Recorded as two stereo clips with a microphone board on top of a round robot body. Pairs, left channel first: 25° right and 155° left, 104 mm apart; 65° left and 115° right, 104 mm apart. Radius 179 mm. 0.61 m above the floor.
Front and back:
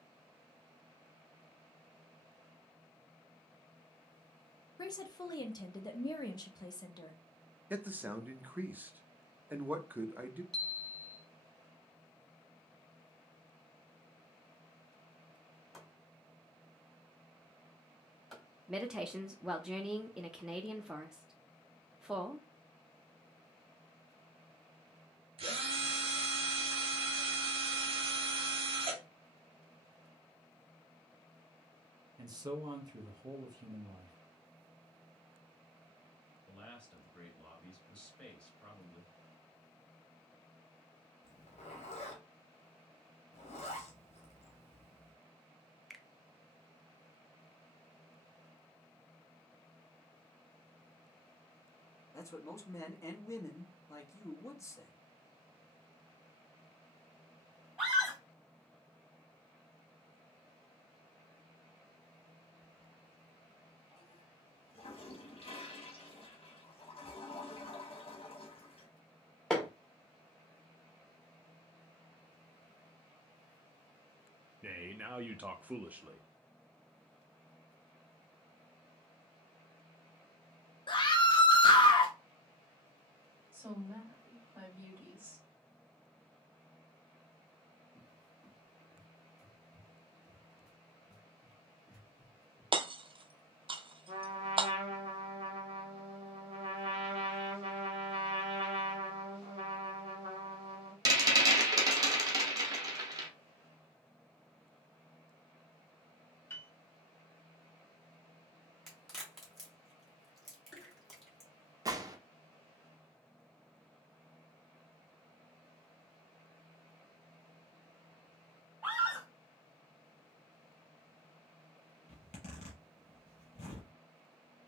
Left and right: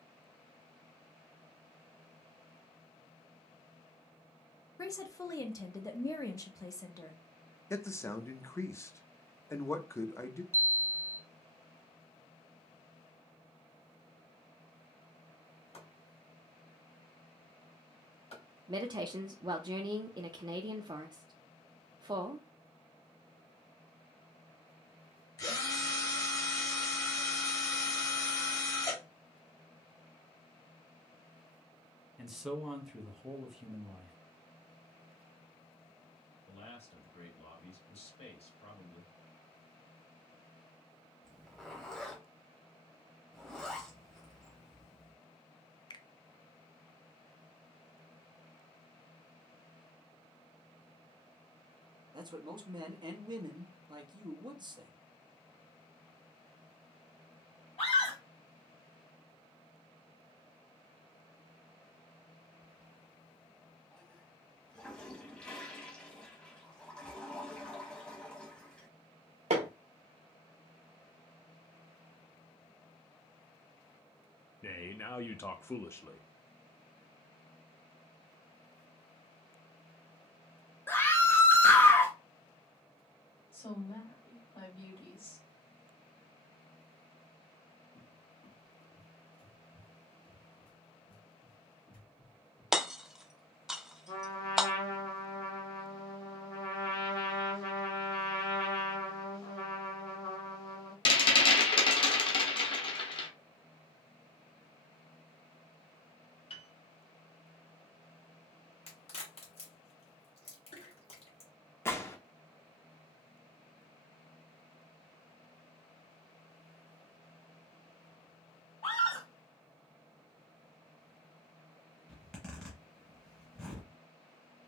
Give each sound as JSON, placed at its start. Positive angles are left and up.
{"t": 4.8, "sound": "a woman speaking", "azimuth_deg": 15, "distance_m": 0.7}
{"t": 7.7, "sound": "a man speaking", "azimuth_deg": 100, "distance_m": 0.7}
{"t": 10.5, "sound": "a chime", "azimuth_deg": 55, "distance_m": 1.2}
{"t": 15.7, "sound": "chopping", "azimuth_deg": 65, "distance_m": 2.0}
{"t": 18.7, "sound": "a woman speaking", "azimuth_deg": -120, "distance_m": 0.7}
{"t": 25.4, "sound": "a drill", "azimuth_deg": 125, "distance_m": 0.9}
{"t": 32.2, "sound": "a man speaking", "azimuth_deg": 160, "distance_m": 1.2}
{"t": 36.5, "sound": "a man speaking", "azimuth_deg": 60, "distance_m": 2.0}
{"t": 41.2, "sound": "a zipper", "azimuth_deg": -20, "distance_m": 0.9}
{"t": 45.9, "sound": "a finger snap", "azimuth_deg": 65, "distance_m": 0.6}
{"t": 52.1, "sound": "a man speaking", "azimuth_deg": -80, "distance_m": 1.0}
{"t": 57.8, "sound": "a scream", "azimuth_deg": 65, "distance_m": 2.0}
{"t": 62.6, "sound": "a toilet flushing", "azimuth_deg": -15, "distance_m": 1.1}
{"t": 69.5, "sound": "hammering", "azimuth_deg": -105, "distance_m": 0.6}
{"t": 74.6, "sound": "a man speaking", "azimuth_deg": 100, "distance_m": 0.6}
{"t": 80.9, "sound": "a scream", "azimuth_deg": 5, "distance_m": 0.8}
{"t": 83.5, "sound": "a woman speaking", "azimuth_deg": 90, "distance_m": 1.9}
{"t": 88.0, "sound": "a cupboard door", "azimuth_deg": 70, "distance_m": 1.5}
{"t": 92.7, "sound": "hammering", "azimuth_deg": 160, "distance_m": 0.5}
{"t": 94.1, "sound": "a trumpet", "azimuth_deg": 120, "distance_m": 0.9}
{"t": 101.0, "sound": "a rattle", "azimuth_deg": 105, "distance_m": 0.9}
{"t": 106.5, "sound": "a piano", "azimuth_deg": 45, "distance_m": 0.7}
{"t": 108.9, "sound": "a crack", "azimuth_deg": 65, "distance_m": 1.8}
{"t": 111.8, "sound": "a gunshot", "azimuth_deg": 120, "distance_m": 0.7}
{"t": 118.8, "sound": "a scream", "azimuth_deg": 85, "distance_m": 1.7}
{"t": 122.1, "sound": "a zipper", "azimuth_deg": -20, "distance_m": 1.0}